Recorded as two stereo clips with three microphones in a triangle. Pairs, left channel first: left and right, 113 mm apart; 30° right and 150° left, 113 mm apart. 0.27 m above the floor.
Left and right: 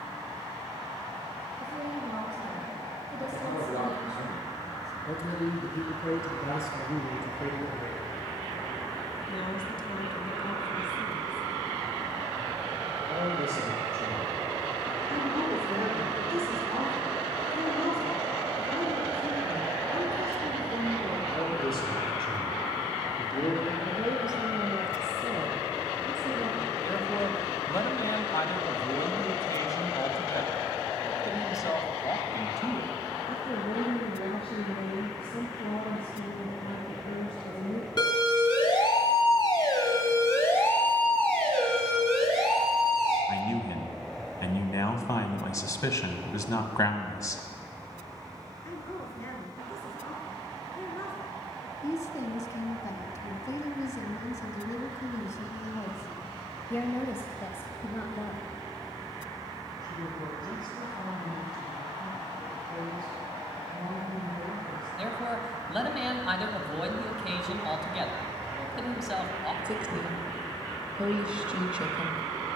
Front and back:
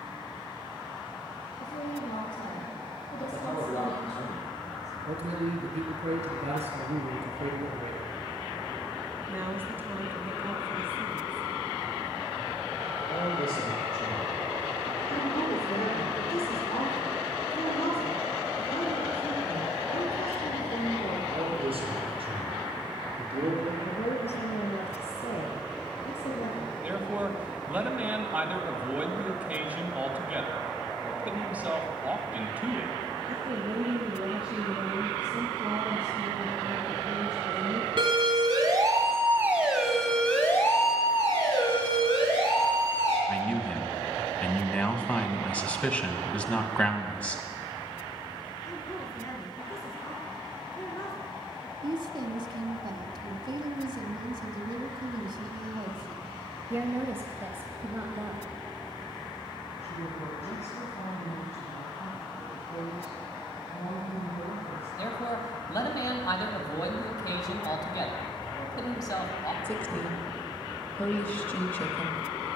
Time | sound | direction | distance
1.6 | a woman speaking | 5° right | 8 m
3.2 | a man speaking | 30° left | 3.5 m
5.1 | a man speaking | 150° left | 5 m
9.3 | a woman speaking | 85° left | 1.9 m
13.1 | a man speaking | 10° right | 8 m
15.1 | a woman speaking | 25° right | 5 m
21.3 | a man speaking | 130° left | 4.5 m
23.8 | a woman speaking | 45° right | 6 m
26.8 | a man speaking | 85° left | 1.8 m
33.3 | a woman speaking | 115° left | 3 m
38.0 | a siren | 125° left | 3 m
43.3 | a man speaking | 45° left | 1.4 m
48.6 | a woman speaking | 25° left | 3.5 m
51.8 | a woman speaking | 140° left | 1.4 m
56.7 | a woman speaking | 120° left | 1.2 m
59.8 | a woman speaking | 35° right | 6 m
65.0 | a man speaking | 5° right | 1.9 m
69.6 | a woman speaking | 35° right | 0.9 m